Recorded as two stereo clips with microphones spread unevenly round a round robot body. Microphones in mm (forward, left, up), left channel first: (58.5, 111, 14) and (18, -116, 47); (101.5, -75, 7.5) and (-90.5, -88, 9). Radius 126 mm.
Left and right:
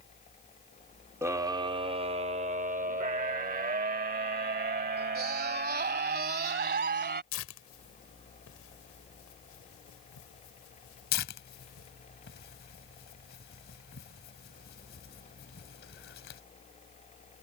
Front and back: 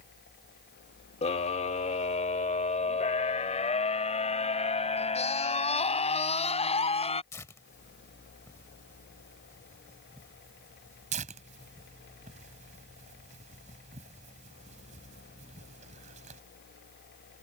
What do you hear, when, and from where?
1.2 s a scream: 15° right; by 7.2 s 55° right
7.3 s tearing paper: 80° left
11.1 s tearing paper: 125° left